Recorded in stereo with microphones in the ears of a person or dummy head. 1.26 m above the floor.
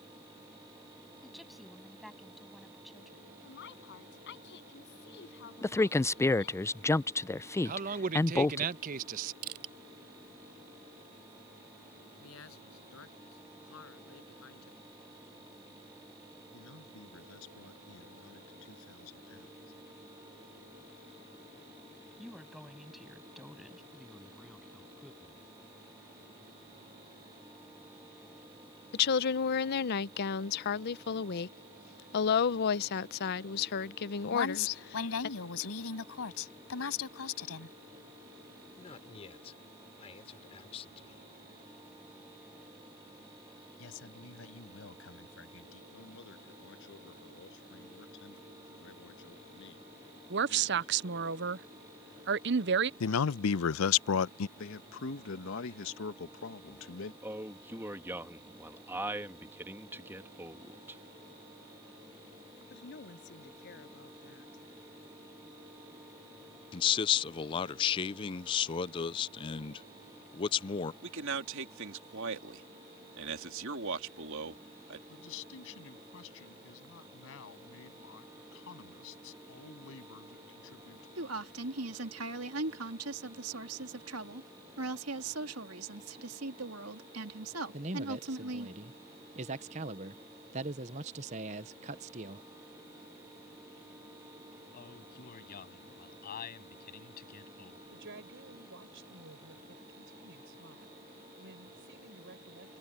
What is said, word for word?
The gypsy woman beckoned to one of the children. For my part, I can't conceive how... The three conspirators jumped to their feet and bolted. How long would it take bolted. in that case to... Going into your dotage. Putting on the ground felt good. The children were in their nightgowns, hardly full awake. A low voice outside was heard giving orders. Once, when Renyu was leading the court, the master accosted him. Not yet. I answered absently. Yes, I believe that you will come in for a good deed. No mother could watch over her offspring or attend when I watch over me. Wharf stocks, moreover, are in very... The amount of beaver thus brought in... They have proved a naughty historical problem to many... Oh, you are young, while I am beginning to get old. But no one seemed to care about that. Consists of a lot of shaving, sawdust, and... what's more... We can now take things quietly, and as it's your watch below, I... The distinction in question is not now made by economists. Too often, he is entirely unconscious of the sources of trouble, or else he has social reasons to deceive the world and himself. The name and of ultimately... it, said the lady, is Excalibur. That is as much to say as cut steel. Oh, you are young, while I am beginning to get old. The dragoon watched them with a continued smile, when, seeming to recollect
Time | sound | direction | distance
1.2 | a woman speaking | centre (ahead or behind) | ?
3.4 | a woman speaking | 65° left (ahead or behind) | ?
5.6 | a man speaking | 15° left (ahead or behind) | ?
7.7 | a man speaking | 45° right (ahead or behind) | ?
9.4 | crushing | 55° right (ahead or behind) | ?
12.2 | a man speaking | 80° left | ?
16.5 | a man speaking | 80° left | ?
22.2 | a woman speaking | 5° right (ahead or behind) | ?
23.9 | a man speaking | centre (ahead or behind) | ?
28.9 | a woman speaking | 55° left (ahead or behind) | ?
34.3 | a woman speaking | 85° left | ?
38.8 | a man speaking | 35° left (ahead or behind) | ?
43.8 | a man speaking | 75° left (ahead or behind) | ?
45.9 | a man speaking | 70° left (ahead or behind) | ?
50.3 | a woman speaking | 55° right (ahead or behind) | ?
53.0 | a man speaking | 80° left | ?
54.6 | a man speaking | 65° left (ahead or behind) | ?
57.2 | a man speaking | 15° right (ahead or behind) | ?
62.7 | a woman speaking | 55° left (ahead or behind) | ?
66.7 | a man speaking | 25° left (ahead or behind) | ?
71.0 | a man speaking | 70° right (ahead or behind) | ?
75.1 | a man speaking | 75° left (ahead or behind) | ?
81.2 | a woman speaking | 85° right | ?
87.7 | a man speaking | 40° right (ahead or behind) | ?
94.7 | a man speaking | 50° left (ahead or behind) | ?
97.9 | a woman speaking | 70° right (ahead or behind) | ?